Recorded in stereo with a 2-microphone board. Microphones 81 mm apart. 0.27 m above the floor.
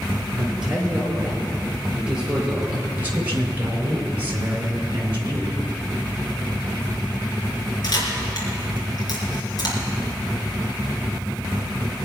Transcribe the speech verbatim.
Number ten, the outline. It is for the description of gallery, scenario, and engineering.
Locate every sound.
0.4 s a man speaking: 15° right (ahead or behind), 4 m
2.9 s a man speaking: 25° right (ahead or behind), 3 m
7.8 s a camera shutter: 50° left (ahead or behind), 3.5 m